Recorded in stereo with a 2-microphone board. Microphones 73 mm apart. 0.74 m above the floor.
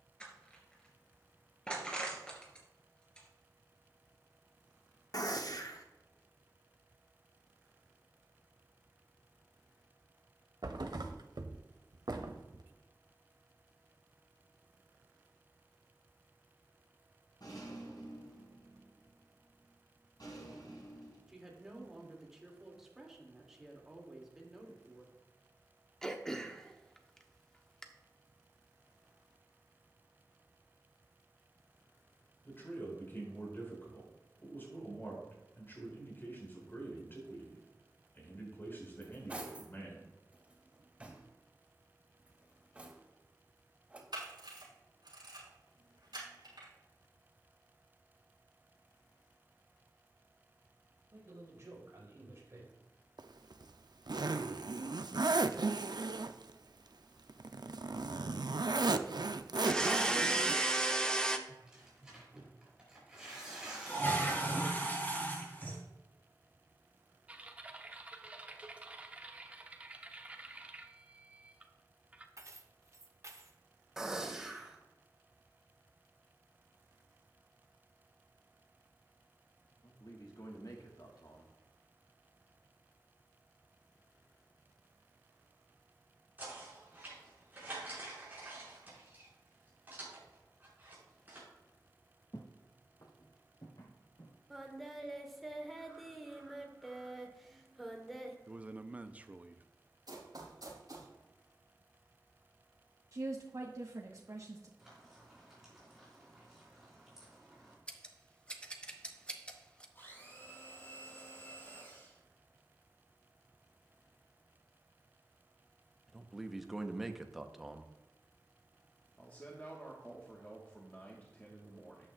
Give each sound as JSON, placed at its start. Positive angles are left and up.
{"t": 0.2, "sound": "crushing", "side_deg": 15, "distance_m": 3.0}
{"t": 5.1, "sound": "a gunshot", "side_deg": 55, "distance_m": 1.0}
{"t": 10.6, "sound": "a thud", "side_deg": -70, "distance_m": 0.9}
{"t": 17.4, "sound": "a rattle", "side_deg": 70, "distance_m": 4.5}
{"t": 21.3, "sound": "a woman speaking", "side_deg": -5, "distance_m": 2.5}
{"t": 26.0, "sound": "throat clearing", "side_deg": 10, "distance_m": 1.0}
{"t": 32.5, "sound": "a man speaking", "side_deg": 30, "distance_m": 4.5}
{"t": 39.0, "sound": "cutlery clinking", "side_deg": -15, "distance_m": 2.5}
{"t": 44.1, "sound": "a camera shutter", "side_deg": -75, "distance_m": 5.5}
{"t": 51.1, "sound": "a man speaking", "side_deg": -40, "distance_m": 4.5}
{"t": 53.2, "sound": "a zipper", "side_deg": -70, "distance_m": 0.5}
{"t": 59.5, "sound": "a blender", "side_deg": 10, "distance_m": 0.8}
{"t": 61.5, "sound": "tearing paper", "side_deg": -10, "distance_m": 5.0}
{"t": 63.9, "sound": "a toilet flushing", "side_deg": 25, "distance_m": 3.0}
{"t": 67.3, "sound": "typing on a keyboard", "side_deg": -20, "distance_m": 0.8}
{"t": 72.4, "sound": "keys jangling", "side_deg": -45, "distance_m": 1.0}
{"t": 74.0, "sound": "a gunshot", "side_deg": -5, "distance_m": 2.5}
{"t": 79.8, "sound": "a man speaking", "side_deg": 60, "distance_m": 1.4}
{"t": 86.4, "sound": "knocking", "side_deg": -25, "distance_m": 5.5}
{"t": 92.3, "sound": "footsteps", "side_deg": 50, "distance_m": 1.0}
{"t": 94.5, "sound": "singing", "side_deg": 0, "distance_m": 1.3}
{"t": 98.5, "sound": "a man speaking", "side_deg": -20, "distance_m": 0.5}
{"t": 100.1, "sound": "running footsteps", "side_deg": -65, "distance_m": 5.0}
{"t": 103.1, "sound": "a woman speaking", "side_deg": -45, "distance_m": 1.1}
{"t": 104.8, "sound": "frying", "side_deg": -5, "distance_m": 5.0}
{"t": 107.9, "sound": "scissors", "side_deg": 15, "distance_m": 1.0}
{"t": 110.0, "sound": "a blender", "side_deg": 30, "distance_m": 4.5}
{"t": 116.1, "sound": "a man speaking", "side_deg": -5, "distance_m": 0.8}
{"t": 119.2, "sound": "a man speaking", "side_deg": 25, "distance_m": 1.3}